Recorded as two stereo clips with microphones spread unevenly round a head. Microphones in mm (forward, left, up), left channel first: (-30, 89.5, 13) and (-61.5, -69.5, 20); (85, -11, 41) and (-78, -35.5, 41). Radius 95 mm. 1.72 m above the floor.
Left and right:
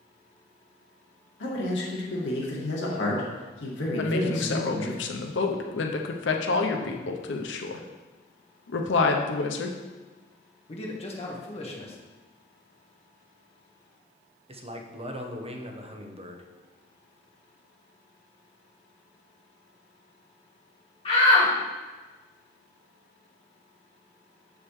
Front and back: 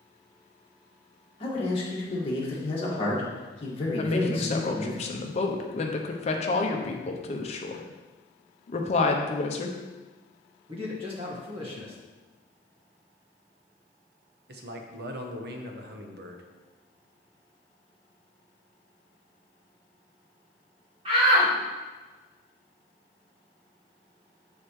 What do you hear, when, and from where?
1.4 s a man speaking: 70° left, 2 m
4.0 s a woman speaking: 65° left, 0.9 m
10.7 s a man speaking: 130° left, 1.9 m
14.5 s a man speaking: 155° right, 1.1 m
21.1 s a shout: 130° left, 4 m